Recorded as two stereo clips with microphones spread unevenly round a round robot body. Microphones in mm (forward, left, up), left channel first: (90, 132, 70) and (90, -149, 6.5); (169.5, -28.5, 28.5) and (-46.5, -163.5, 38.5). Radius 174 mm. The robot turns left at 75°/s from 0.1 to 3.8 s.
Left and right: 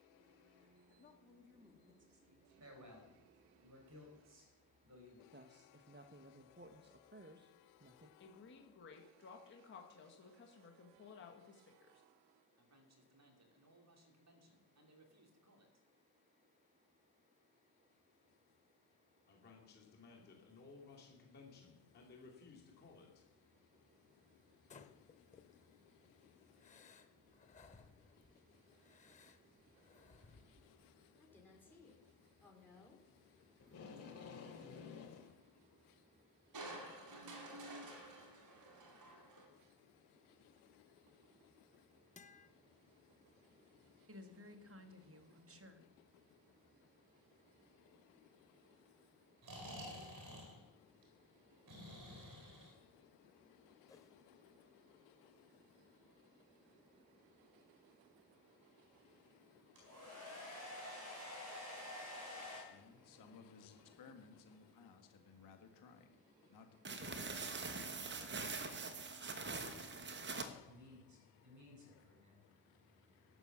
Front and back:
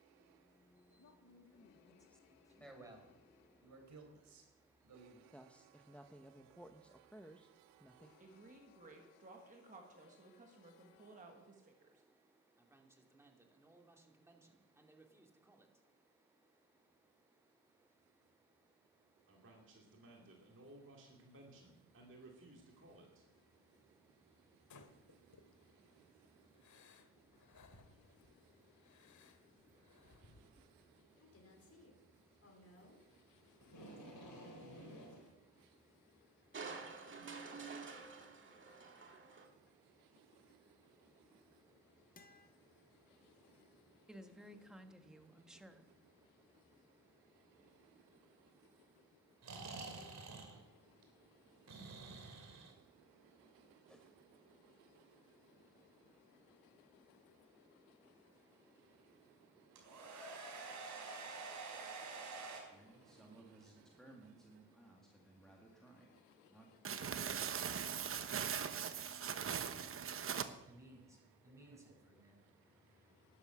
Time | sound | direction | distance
0.9 | a woman speaking | 40° left | 1.7 m
2.6 | a man speaking | 50° right | 4 m
5.3 | a woman speaking | 50° right | 1.0 m
8.2 | a woman speaking | 150° left | 1.5 m
12.6 | a man speaking | 70° right | 3 m
19.3 | a man speaking | 155° left | 2.5 m
24.7 | breathing | 30° left | 1.2 m
31.2 | a woman speaking | 5° left | 3.5 m
33.6 | tape being pulled | 50° left | 3.5 m
36.5 | crushing | 105° right | 2.5 m
42.2 | a guitar | 20° left | 1.0 m
44.1 | a woman speaking | 60° right | 1.6 m
49.4 | snoring | 130° right | 3 m
53.9 | a whoosh | 120° left | 0.7 m
59.8 | a hair dryer | 145° right | 4.5 m
62.7 | a man speaking | 120° left | 1.8 m
66.8 | crumpling | 120° right | 1.1 m
70.5 | a man speaking | 70° right | 7.5 m